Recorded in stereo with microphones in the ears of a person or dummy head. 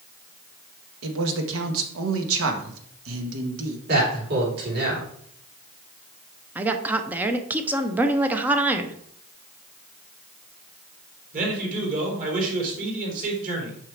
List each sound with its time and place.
1.0 s a man speaking: 70° right (ahead or behind), 1.6 m
3.9 s a man speaking: 60° right (ahead or behind), 4 m
6.5 s a woman speaking: 10° right (ahead or behind), 0.7 m
11.3 s a man speaking: 45° right (ahead or behind), 3 m